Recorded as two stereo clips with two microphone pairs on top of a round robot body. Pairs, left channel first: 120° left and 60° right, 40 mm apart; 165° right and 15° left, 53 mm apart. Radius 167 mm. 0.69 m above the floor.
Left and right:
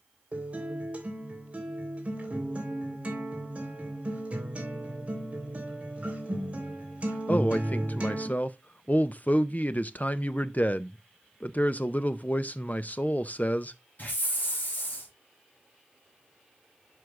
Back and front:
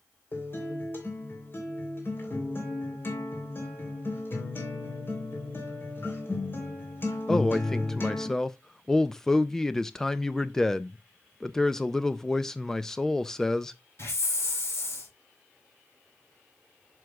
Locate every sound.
0.3 s a guitar: 115° right, 3.5 m
7.3 s a man speaking: 115° left, 0.7 m
14.0 s a hiss: 160° left, 5 m